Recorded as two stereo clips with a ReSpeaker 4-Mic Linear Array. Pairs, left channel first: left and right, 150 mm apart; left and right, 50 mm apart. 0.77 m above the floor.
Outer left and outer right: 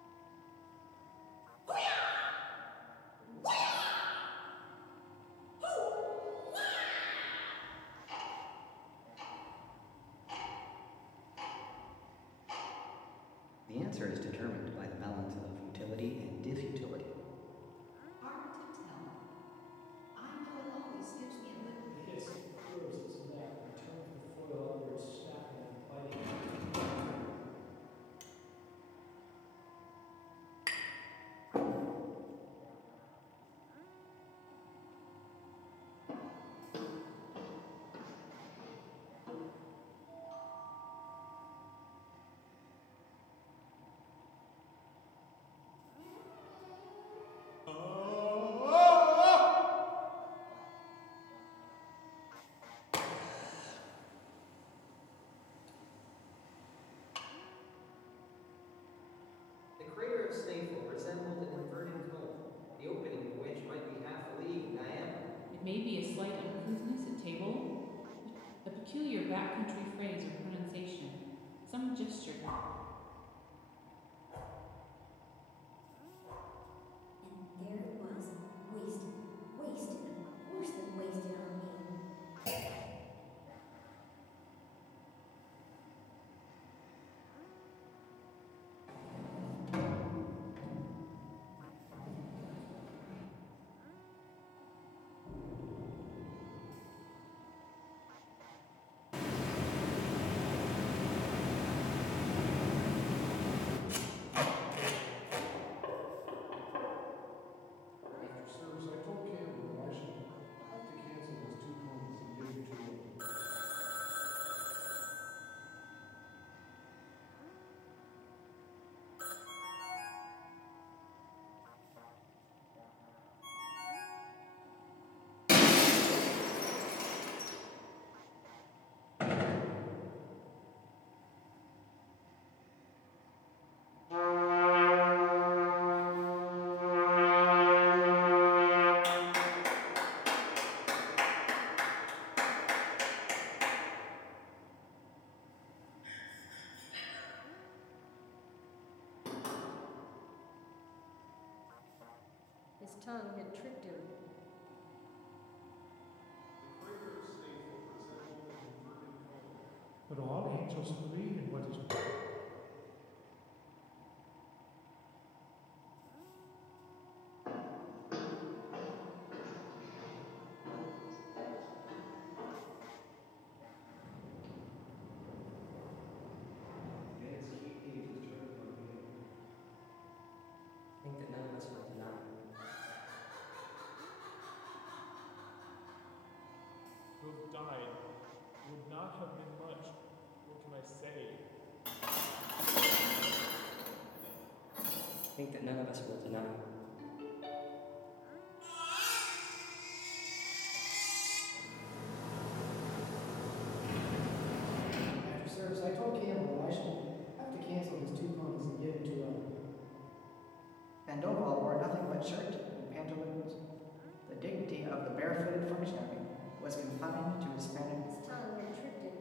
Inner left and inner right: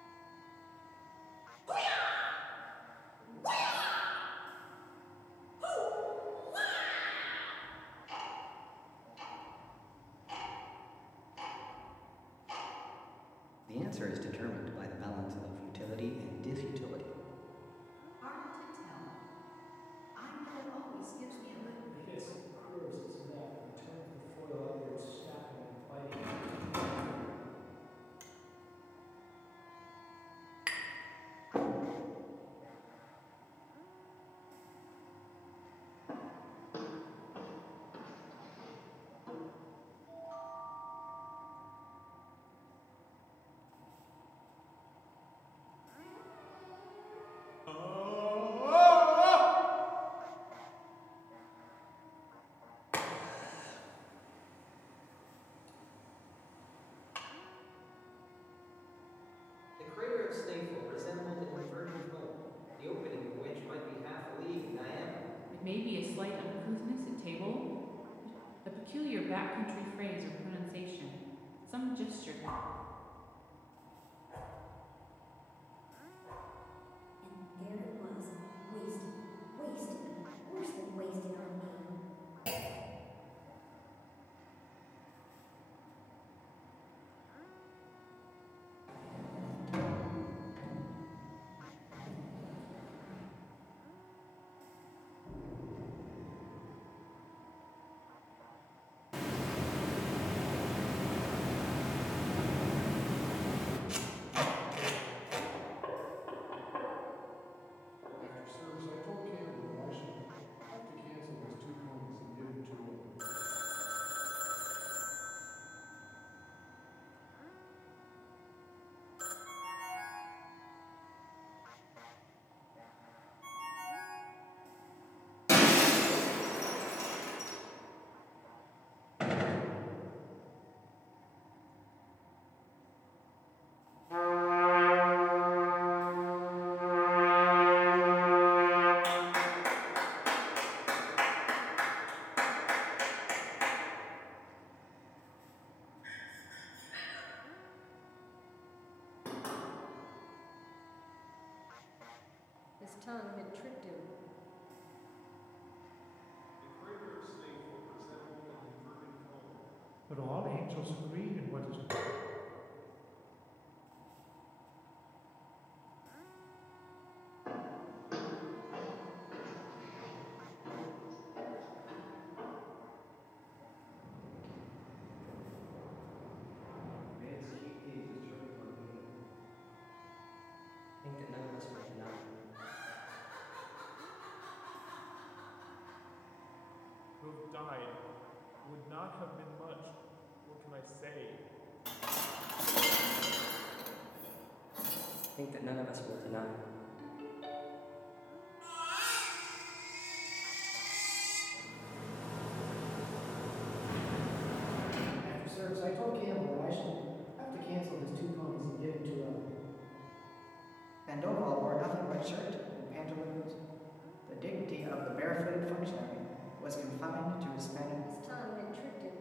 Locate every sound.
1.7 s a shout: 10° right (ahead or behind), 1.1 m; by 7.5 s 65° left (ahead or behind), 2.5 m
7.6 s ticking: centre (ahead or behind), 1.5 m
13.7 s a man speaking: 5° right (ahead or behind), 0.9 m
18.2 s a woman speaking: 50° left (ahead or behind), 1.9 m
21.8 s a man speaking: 55° left (ahead or behind), 1.5 m
26.1 s a rattle: 50° right (ahead or behind), 1.5 m
28.2 s a finger snap: 55° right (ahead or behind), 0.9 m
30.7 s tapping: 25° right (ahead or behind), 0.8 m
36.1 s footsteps: 60° left (ahead or behind), 1.3 m; by 39.5 s centre (ahead or behind), 1.6 m
40.1 s a chime: 45° right (ahead or behind), 0.8 m
46.0 s a squeak: 40° left (ahead or behind), 1.3 m
47.7 s a scream: 35° left (ahead or behind), 0.8 m
52.9 s a crack: 40° left (ahead or behind), 0.6 m
59.8 s a man speaking: 5° right (ahead or behind), 2 m
65.5 s a woman speaking: 40° right (ahead or behind), 0.6 m
72.4 s a whoosh: 45° left (ahead or behind), 1.9 m
77.2 s a woman speaking: 25° left (ahead or behind), 1.8 m
82.5 s a clunk: 20° right (ahead or behind), 0.7 m
88.9 s a sliding door: centre (ahead or behind), 1.0 m
95.2 s a splash: 25° right (ahead or behind), 1.7 m
99.1 s a hiss: 5° right (ahead or behind), 0.7 m
103.9 s tape being pulled: 15° right (ahead or behind), 0.8 m
105.5 s knocking: 65° left (ahead or behind), 1.5 m
108.2 s a man speaking: 15° left (ahead or behind), 2.5 m
113.2 s a phone ringing: 10° right (ahead or behind), 0.6 m
119.5 s a ringtone: 25° left (ahead or behind), 2.5 m
125.5 s breaking glass: 75° left (ahead or behind), 2.5 m
129.2 s a gunshot: 15° right (ahead or behind), 0.7 m
134.1 s a trumpet: 45° left (ahead or behind), 0.8 m
139.0 s a clap: 55° left (ahead or behind), 1.6 m
146.0 s breathing: 60° left (ahead or behind), 2.5 m
149.2 s knocking: 45° left (ahead or behind), 2 m
152.8 s a woman speaking: centre (ahead or behind), 0.7 m
156.6 s a man speaking: 20° left (ahead or behind), 1.7 m
160.1 s a man speaking: 30° right (ahead or behind), 0.7 m
161.9 s tapping: 40° right (ahead or behind), 1.5 m
167.4 s footsteps: centre (ahead or behind), 2.5 m; by 172.5 s 25° left (ahead or behind), 7.5 m
173.8 s snoring: 40° left (ahead or behind), 2 m
177.1 s a man speaking: 10° right (ahead or behind), 1.4 m
181.0 s a man speaking: 25° left (ahead or behind), 1.5 m
182.5 s laughter: 30° left (ahead or behind), 1.7 m
187.2 s a man speaking: 40° right (ahead or behind), 0.6 m
191.8 s dishes clattering: 10° left (ahead or behind), 0.7 m
195.4 s a man speaking: 50° left (ahead or behind), 0.7 m
197.0 s a ringtone: 15° right (ahead or behind), 2.0 m
198.6 s a baby crying: 45° right (ahead or behind), 1.5 m
201.5 s a rattle: 25° left (ahead or behind), 1.0 m
203.8 s a sliding door: 60° left (ahead or behind), 0.8 m
205.2 s a man speaking: 35° left (ahead or behind), 2.5 m
211.1 s a man speaking: 5° right (ahead or behind), 1.3 m
218.0 s a woman speaking: 20° left (ahead or behind), 1.4 m